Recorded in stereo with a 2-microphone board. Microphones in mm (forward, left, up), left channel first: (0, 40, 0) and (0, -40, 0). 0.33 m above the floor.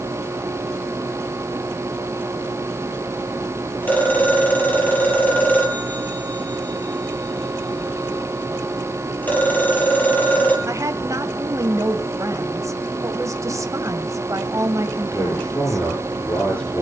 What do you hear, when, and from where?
3.8 s a phone ringing: 20° left (ahead or behind), 6 m
10.7 s a woman speaking: 40° right (ahead or behind), 2 m
15.1 s a man speaking: 20° left (ahead or behind), 8.5 m